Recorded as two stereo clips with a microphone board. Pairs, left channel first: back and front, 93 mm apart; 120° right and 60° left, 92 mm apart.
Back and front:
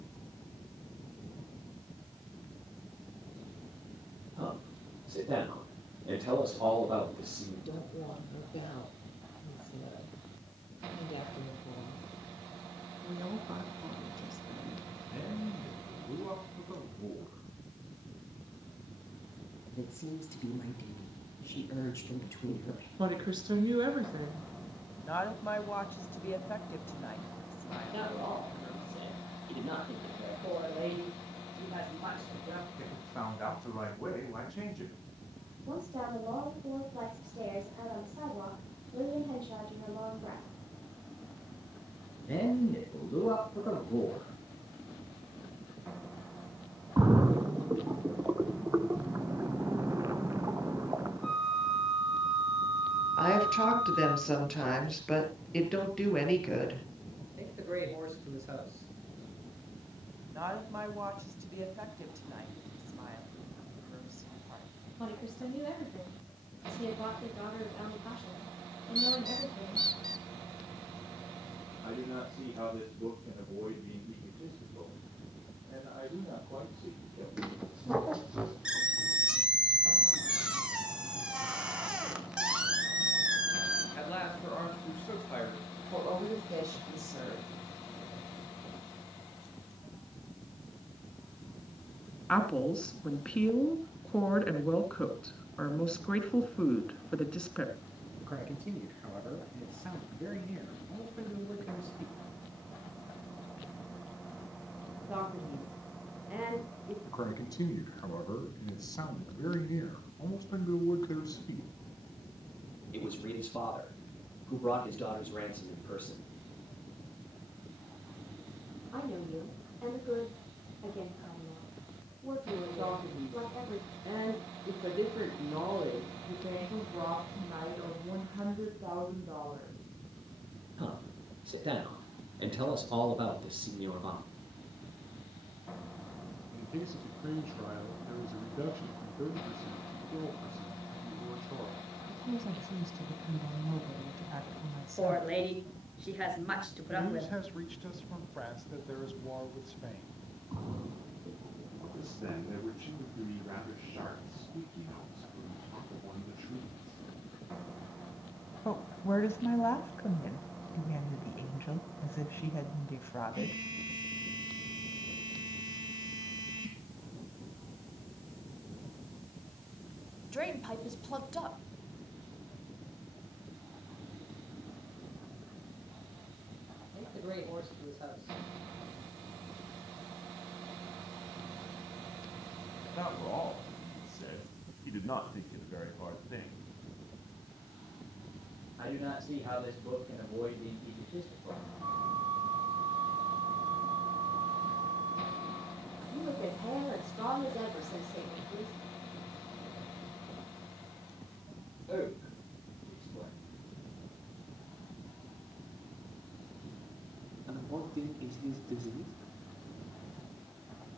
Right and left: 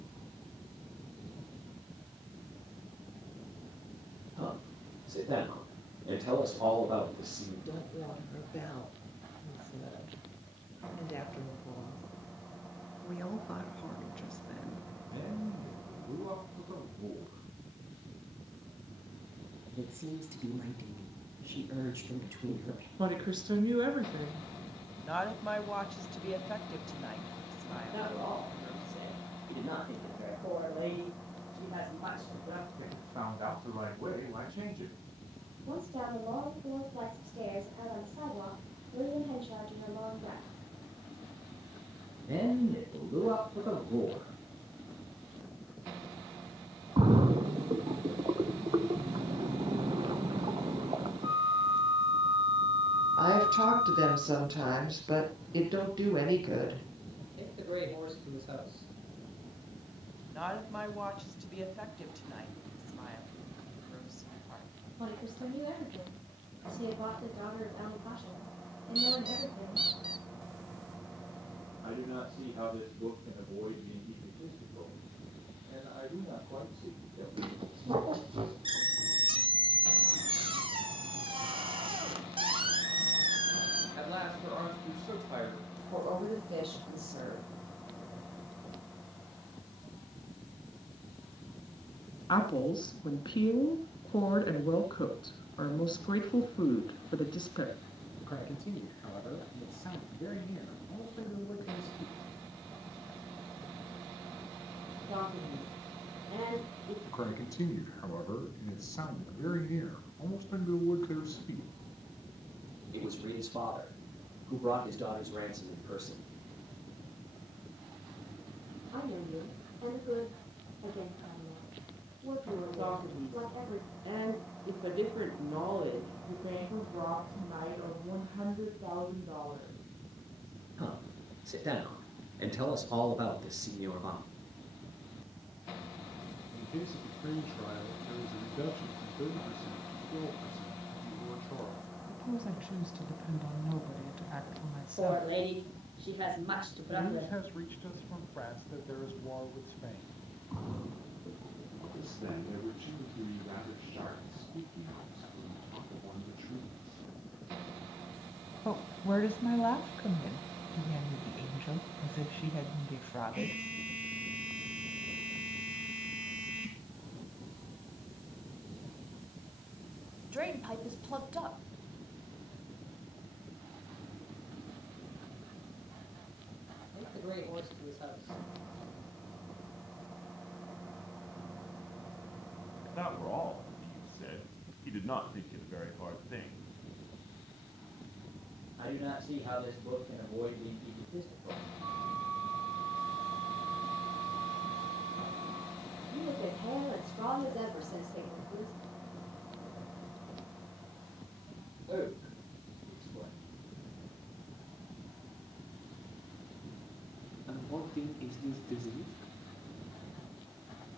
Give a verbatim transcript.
Come, sit down, and tell us all about the sea. Don't want her bell, he said, and after the fall, we all got home just then. And grew up with a roar. It seems to be my duty, she urged from between her. Monte Cristo knew everything. Not if my watch is to be effective tonight. Smiled. Not at all, Herb said. He did not think of her. Poor lady. She has much to do. If it's found out the right way, why change it? Once down the long four flights of stairs out on the sidewalk, Lillian Henshaw drew her long breath. Then it blew up with a roar. I have talked to them sometimes, but it don't do any good. Take the gray horse to his house. Not if my watch is to be effective tonight, smiled Rose Sweetheart. Monte Cristo knew everything. She had bought their daughter of Alma Pasha, and knowing everything. I do not see how this book can avoid being egotistical, and I do not quite see the killing. At last, her arms grew so tired. Pour over the fish and serve. Apples, when peeled, cored, and well cooked, are a most grateful food for the dyspeptic. The cry continued, however, and it sounded very near, almost like the word can speak. Donkey meat. And the cry continued, however, and it sounded very near, almost like the word could speak. It was Rita's father, who brought his daughter's ransom in person. I know you, and the good, again crying out. What you were talking like every... And if a different knowledge, the bank was robbed tonight of one hundred thousand dollars. Come, sit down, and tell us all about this, Signor Van. In case of the Crane trial, there was a reduction from thirty percent to twelve percent of your charge. Suppose I choose to depend on nobody to act for myself. Poor lady. She has much to put up with. News has reached us from France that there is war with Spain. Just then, there were two or three rather sharp, squeaky notes from the top of one of the trees. Oh, where does my laugh come in? Demanded the angel, as if she had been defrauded. Drain pipe is plugged up. Take the gray horse to his house. If that were all, he said, he did not think it a very hard thing. I do not see how this book can avoid being egotistical. You look as hale and strong as ever, said Saint Nicholas. Oh, he explained. And what then is his disease?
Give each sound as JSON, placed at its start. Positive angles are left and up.
{"t": 4.4, "sound": "a man speaking", "azimuth_deg": 35, "distance_m": 8.5}
{"t": 7.7, "sound": "a woman speaking", "azimuth_deg": 175, "distance_m": 4.5}
{"t": 13.0, "sound": "a woman speaking", "azimuth_deg": -40, "distance_m": 2.5}
{"t": 15.1, "sound": "a man speaking", "azimuth_deg": 75, "distance_m": 2.5}
{"t": 19.7, "sound": "a woman speaking", "azimuth_deg": 120, "distance_m": 4.0}
{"t": 23.0, "sound": "a woman speaking", "azimuth_deg": 30, "distance_m": 3.0}
{"t": 25.0, "sound": "a woman speaking", "azimuth_deg": 165, "distance_m": 1.1}
{"t": 27.8, "sound": "a man speaking", "azimuth_deg": 5, "distance_m": 6.0}
{"t": 30.4, "sound": "a woman speaking", "azimuth_deg": 35, "distance_m": 8.5}
{"t": 32.8, "sound": "a man speaking", "azimuth_deg": 90, "distance_m": 8.0}
{"t": 35.7, "sound": "a woman speaking", "azimuth_deg": 40, "distance_m": 7.0}
{"t": 42.3, "sound": "a man speaking", "azimuth_deg": 110, "distance_m": 3.0}
{"t": 47.0, "sound": "a splash", "azimuth_deg": 55, "distance_m": 0.8}
{"t": 51.2, "sound": "a flute", "azimuth_deg": 95, "distance_m": 3.5}
{"t": 53.2, "sound": "a woman speaking", "azimuth_deg": 95, "distance_m": 5.0}
{"t": 57.4, "sound": "a man speaking", "azimuth_deg": 55, "distance_m": 3.5}
{"t": 60.3, "sound": "a woman speaking", "azimuth_deg": -20, "distance_m": 1.7}
{"t": 65.0, "sound": "a woman speaking", "azimuth_deg": 95, "distance_m": 9.0}
{"t": 69.0, "sound": "a squeak", "azimuth_deg": 45, "distance_m": 0.6}
{"t": 71.8, "sound": "a man speaking", "azimuth_deg": 40, "distance_m": 8.5}
{"t": 77.4, "sound": "a squeak", "azimuth_deg": 80, "distance_m": 1.4}
{"t": 84.0, "sound": "a man speaking", "azimuth_deg": 110, "distance_m": 4.0}
{"t": 85.9, "sound": "a woman speaking", "azimuth_deg": 50, "distance_m": 8.5}
{"t": 92.3, "sound": "a woman speaking", "azimuth_deg": -100, "distance_m": 2.5}
{"t": 98.2, "sound": "a man speaking", "azimuth_deg": -65, "distance_m": 2.5}
{"t": 105.1, "sound": "a man speaking", "azimuth_deg": 75, "distance_m": 5.0}
{"t": 107.0, "sound": "a man speaking", "azimuth_deg": -155, "distance_m": 2.5}
{"t": 112.9, "sound": "a man speaking", "azimuth_deg": 110, "distance_m": 7.5}
{"t": 118.9, "sound": "a woman speaking", "azimuth_deg": 80, "distance_m": 8.5}
{"t": 122.8, "sound": "a man speaking", "azimuth_deg": 35, "distance_m": 4.5}
{"t": 126.3, "sound": "a woman speaking", "azimuth_deg": 45, "distance_m": 3.0}
{"t": 130.8, "sound": "a man speaking", "azimuth_deg": 10, "distance_m": 3.5}
{"t": 136.5, "sound": "a man speaking", "azimuth_deg": -55, "distance_m": 2.5}
{"t": 142.1, "sound": "a woman speaking", "azimuth_deg": -10, "distance_m": 1.5}
{"t": 145.0, "sound": "a woman speaking", "azimuth_deg": 80, "distance_m": 4.0}
{"t": 146.9, "sound": "a man speaking", "azimuth_deg": -90, "distance_m": 1.5}
{"t": 150.5, "sound": "a splash", "azimuth_deg": -20, "distance_m": 1.7}
{"t": 151.9, "sound": "a man speaking", "azimuth_deg": 45, "distance_m": 8.0}
{"t": 158.7, "sound": "a woman speaking", "azimuth_deg": -160, "distance_m": 1.0}
{"t": 163.3, "sound": "a phone buzzing", "azimuth_deg": -15, "distance_m": 2.5}
{"t": 170.3, "sound": "a woman speaking", "azimuth_deg": 105, "distance_m": 1.5}
{"t": 176.9, "sound": "a man speaking", "azimuth_deg": 25, "distance_m": 7.5}
{"t": 182.8, "sound": "a man speaking", "azimuth_deg": -170, "distance_m": 1.4}
{"t": 188.8, "sound": "a man speaking", "azimuth_deg": 45, "distance_m": 9.0}
{"t": 191.8, "sound": "a flute", "azimuth_deg": 40, "distance_m": 5.5}
{"t": 196.1, "sound": "a woman speaking", "azimuth_deg": 55, "distance_m": 9.0}
{"t": 201.9, "sound": "a man speaking", "azimuth_deg": 100, "distance_m": 8.5}
{"t": 207.5, "sound": "a man speaking", "azimuth_deg": -45, "distance_m": 5.5}